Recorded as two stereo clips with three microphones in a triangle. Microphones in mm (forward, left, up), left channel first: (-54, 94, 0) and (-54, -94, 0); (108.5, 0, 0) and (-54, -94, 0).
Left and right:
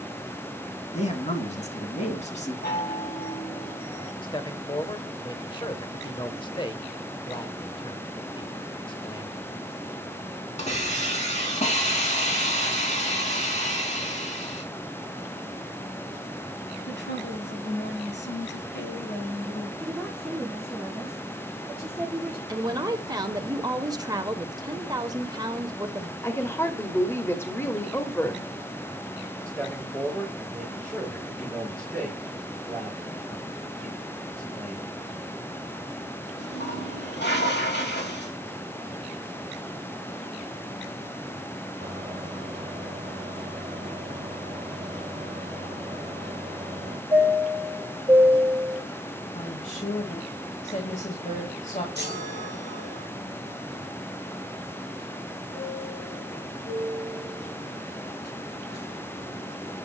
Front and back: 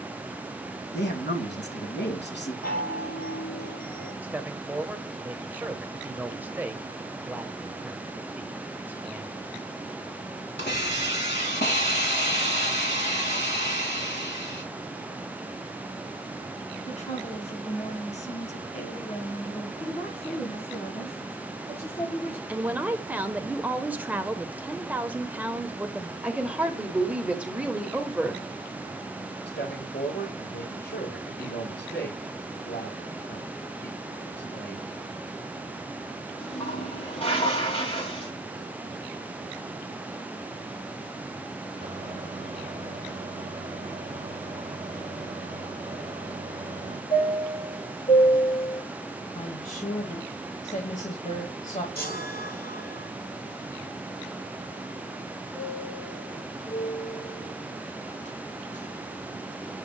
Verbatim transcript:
They have numbers instead of names, you see. Stepping forward and making sure that you see no mistakes gradually turns the lead and expands the lead. The troubles of the morning seem to be everywhere in the world. We weren't here with the syllabus, but you said we were to... And when I found that you always traveled with ten thousand pounds worth of... I can hardly believe it's really over. Stepping forward and making sure there can be no mistake gradually. Sure, said Missus Bird softly.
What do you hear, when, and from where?
0.9 s a man speaking: 40° left, 2.5 m
2.6 s a chime: 60° left, 6 m
4.2 s a man speaking: 135° left, 1.0 m
10.6 s a hiss: 40° left, 3 m
16.9 s a woman speaking: 80° left, 5.5 m
19.8 s a woman speaking: 5° left, 2.5 m
22.5 s a woman speaking: 85° right, 0.9 m
26.2 s a woman speaking: 140° left, 0.9 m
29.4 s a man speaking: 10° left, 5 m
36.4 s a toilet flushing: 90° left, 2.5 m
41.8 s a microwave: 125° right, 1.4 m
47.1 s a chime: 10° right, 3.5 m
49.4 s a woman speaking: 60° left, 1.6 m
52.0 s a chime: 65° left, 7 m
55.5 s a chime: 70° left, 4 m